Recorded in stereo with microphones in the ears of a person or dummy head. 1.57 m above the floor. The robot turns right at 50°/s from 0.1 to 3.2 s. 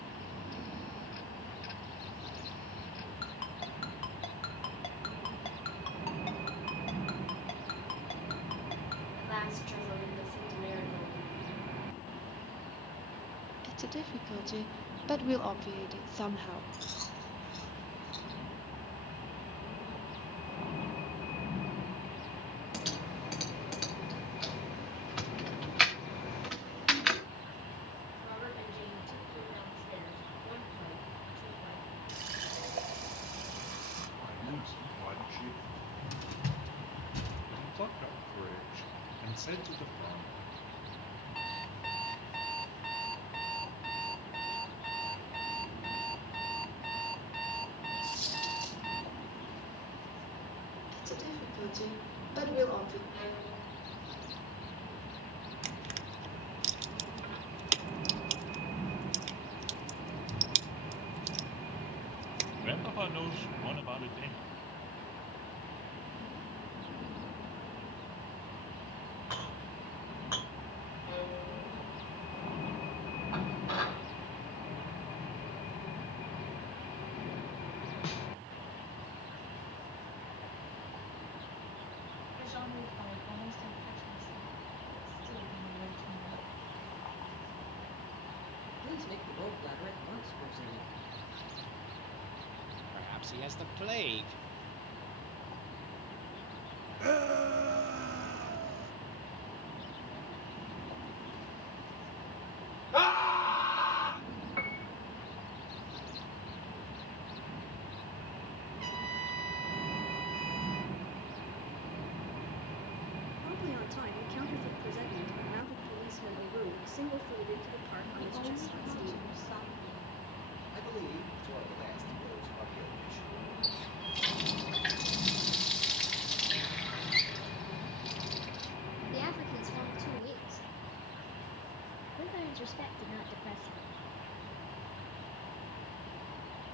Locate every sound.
3.2 s a ringtone: 30° left (ahead or behind), 1.2 m
9.2 s a woman speaking: centre (ahead or behind), 6.5 m
13.6 s a woman speaking: centre (ahead or behind), 0.7 m
16.7 s chewing: 30° right (ahead or behind), 10 m
22.7 s typing on a keyboard: centre (ahead or behind), 2 m
28.2 s a woman speaking: 30° right (ahead or behind), 6 m
32.1 s a running tap: 50° right (ahead or behind), 1.0 m
34.2 s a man speaking: 10° right (ahead or behind), 8 m
35.6 s a cupboard door: 85° left, 4 m
37.5 s a man speaking: 60° left (ahead or behind), 1.6 m
41.4 s an alarm clock: centre (ahead or behind), 0.9 m
48.0 s a dropped coin: 5° left (ahead or behind), 1.4 m
50.9 s a woman speaking: 35° left (ahead or behind), 5 m
53.1 s a violin: 5° left (ahead or behind), 5 m
55.6 s crushing: 45° right (ahead or behind), 0.6 m
62.6 s a man speaking: 10° right (ahead or behind), 1.3 m
69.3 s a clink: 15° right (ahead or behind), 8.5 m
71.0 s a violin: 15° left (ahead or behind), 1.2 m
73.3 s dishes clattering: 20° right (ahead or behind), 9.5 m
78.0 s a snare drum: 35° left (ahead or behind), 0.8 m
82.4 s a woman speaking: 20° right (ahead or behind), 9 m
88.8 s a woman speaking: 25° left (ahead or behind), 2.5 m
92.9 s a man speaking: 40° right (ahead or behind), 0.6 m
97.0 s a shout: 65° right (ahead or behind), 0.6 m
102.9 s a scream: 15° left (ahead or behind), 1.0 m
104.6 s a piano: 30° right (ahead or behind), 0.8 m
108.8 s a trumpet: 40° right (ahead or behind), 2 m
113.4 s a woman speaking: 55° right (ahead or behind), 1.1 m
118.2 s a woman speaking: 45° left (ahead or behind), 3 m
120.7 s a man speaking: 10° left (ahead or behind), 5 m
123.6 s a running tap: centre (ahead or behind), 0.7 m
129.1 s a woman speaking: 65° left (ahead or behind), 1.0 m
132.2 s a woman speaking: 45° left (ahead or behind), 0.9 m